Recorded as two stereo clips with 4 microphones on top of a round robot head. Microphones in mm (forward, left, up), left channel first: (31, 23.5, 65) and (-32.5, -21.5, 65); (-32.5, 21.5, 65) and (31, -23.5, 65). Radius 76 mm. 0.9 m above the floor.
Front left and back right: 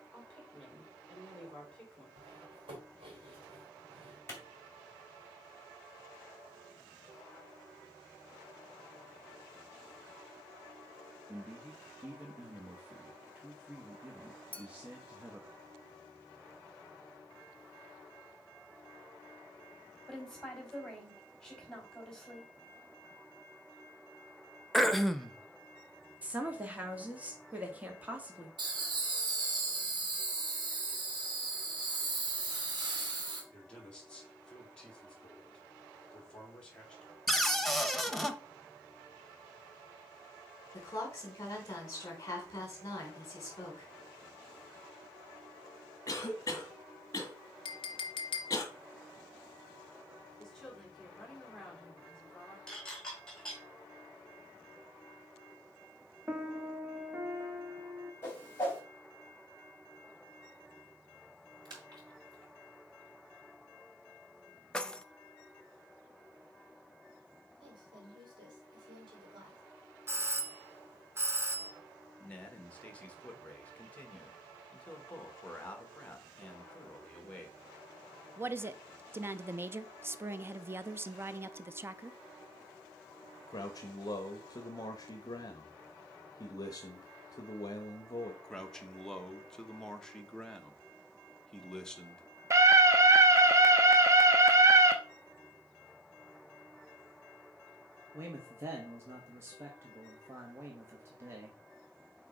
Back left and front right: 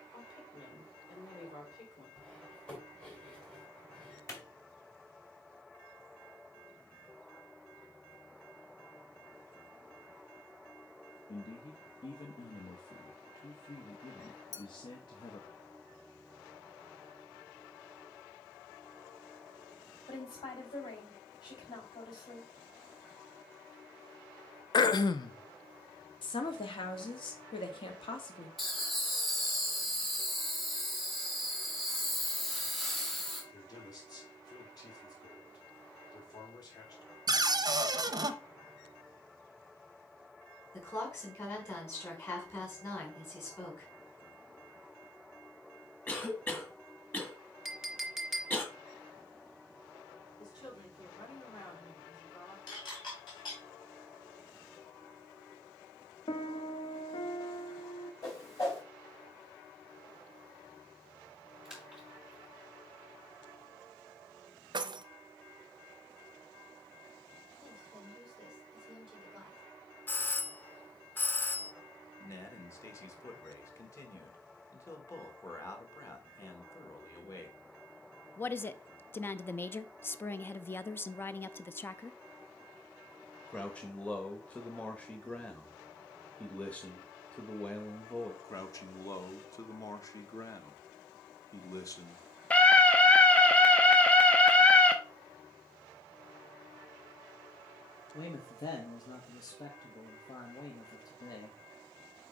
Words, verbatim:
I'll pick one. I'm not even, I'll pick one. Indeed, even animal food, too freely given, is said to have a... But in spite of the rain, she could not go to sleep. Some of the houses where they can't possibly... Their dentists filled teeth with gold. Their farmers hatched. The clocks in Carentan struck half past nine as he spoke. His children came running around him as he got. Ned and Stacy's foot race continued until both were out of breath and thoroughly awake. What is it? Demanded the Major, spurring ahead of the others and riding up to the tracker. Crouching low to the marshy ground, he listened to the wailing voice. Crouching low to the marshy ground, he listened. Weymouth then was not the respectable and fine Weymouth of today.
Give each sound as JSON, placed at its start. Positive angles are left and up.
{"t": 0.1, "sound": "a woman speaking", "azimuth_deg": 110, "distance_m": 4.0}
{"t": 2.2, "sound": "cutlery clinking", "azimuth_deg": -135, "distance_m": 2.5}
{"t": 4.3, "sound": "a clap", "azimuth_deg": 95, "distance_m": 2.5}
{"t": 11.3, "sound": "a man speaking", "azimuth_deg": 145, "distance_m": 0.9}
{"t": 14.5, "sound": "a clink", "azimuth_deg": 105, "distance_m": 0.7}
{"t": 20.1, "sound": "a woman speaking", "azimuth_deg": 115, "distance_m": 4.0}
{"t": 24.7, "sound": "throat clearing", "azimuth_deg": 125, "distance_m": 0.6}
{"t": 26.2, "sound": "a woman speaking", "azimuth_deg": 145, "distance_m": 1.7}
{"t": 28.6, "sound": "laughter", "azimuth_deg": -125, "distance_m": 2.0}
{"t": 33.5, "sound": "a man speaking", "azimuth_deg": 115, "distance_m": 3.0}
{"t": 37.3, "sound": "a cupboard door", "azimuth_deg": -55, "distance_m": 0.8}
{"t": 40.7, "sound": "a woman speaking", "azimuth_deg": 90, "distance_m": 3.5}
{"t": 46.1, "sound": "a cough", "azimuth_deg": 80, "distance_m": 1.8}
{"t": 47.6, "sound": "a clink", "azimuth_deg": 50, "distance_m": 0.7}
{"t": 50.4, "sound": "a woman speaking", "azimuth_deg": 120, "distance_m": 3.5}
{"t": 52.7, "sound": "dishes clattering", "azimuth_deg": 115, "distance_m": 4.5}
{"t": 56.3, "sound": "a piano", "azimuth_deg": 145, "distance_m": 0.8}
{"t": 58.2, "sound": "a whoosh", "azimuth_deg": 95, "distance_m": 3.5}
{"t": 61.6, "sound": "a splash", "azimuth_deg": -115, "distance_m": 3.5}
{"t": 64.7, "sound": "keys jangling", "azimuth_deg": -45, "distance_m": 0.5}
{"t": 67.6, "sound": "a woman speaking", "azimuth_deg": -125, "distance_m": 3.0}
{"t": 70.1, "sound": "a doorbell", "azimuth_deg": -170, "distance_m": 0.7}
{"t": 72.2, "sound": "a man speaking", "azimuth_deg": 105, "distance_m": 1.7}
{"t": 78.4, "sound": "a woman speaking", "azimuth_deg": 180, "distance_m": 0.5}
{"t": 83.5, "sound": "a man speaking", "azimuth_deg": 70, "distance_m": 0.9}
{"t": 88.4, "sound": "a man speaking", "azimuth_deg": 115, "distance_m": 1.0}
{"t": 92.5, "sound": "a scream", "azimuth_deg": -150, "distance_m": 0.7}
{"t": 98.1, "sound": "a man speaking", "azimuth_deg": 165, "distance_m": 1.2}